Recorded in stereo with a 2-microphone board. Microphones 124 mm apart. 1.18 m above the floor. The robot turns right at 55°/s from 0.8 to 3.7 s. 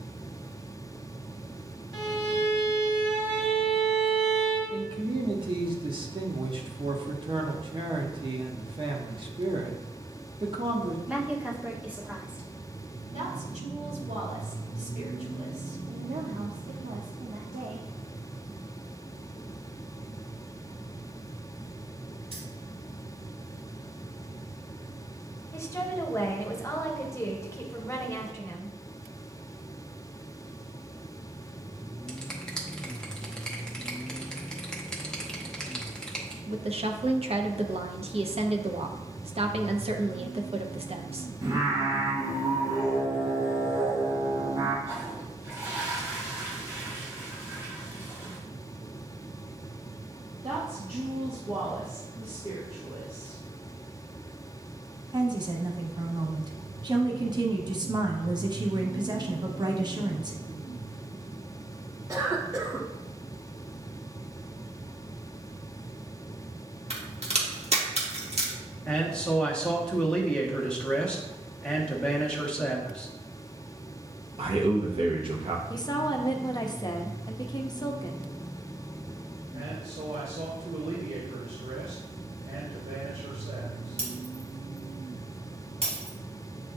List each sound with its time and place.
1.9 s a violin: 75° left, 1.2 m; by 4.6 s 170° left, 1.2 m
4.7 s a man speaking: 40° right (ahead or behind), 0.8 m
11.1 s a woman speaking: 10° right (ahead or behind), 1.5 m
13.1 s a woman speaking: 75° right (ahead or behind), 2 m
15.9 s a woman speaking: 75° right (ahead or behind), 0.5 m
22.3 s keys jangling: 50° right (ahead or behind), 1.3 m
25.5 s a woman speaking: 20° left (ahead or behind), 0.8 m
32.1 s a finger snap: 5° left (ahead or behind), 0.8 m
36.5 s a woman speaking: 55° right (ahead or behind), 0.6 m
41.4 s singing: 40° right (ahead or behind), 1.1 m
44.9 s a toilet flushing: 25° right (ahead or behind), 1.9 m
50.4 s a woman speaking: 45° right (ahead or behind), 1.1 m
55.1 s a woman speaking: 35° right (ahead or behind), 0.7 m
62.1 s a cough: 25° right (ahead or behind), 1.4 m
66.9 s a crack: 60° right (ahead or behind), 1.1 m
68.9 s a man speaking: 5° left (ahead or behind), 1.0 m
74.4 s a man speaking: 45° right (ahead or behind), 0.5 m
75.7 s a woman speaking: 35° left (ahead or behind), 0.5 m
79.5 s a man speaking: 65° right (ahead or behind), 1.0 m
84.0 s breaking glass: 55° right (ahead or behind), 1.7 m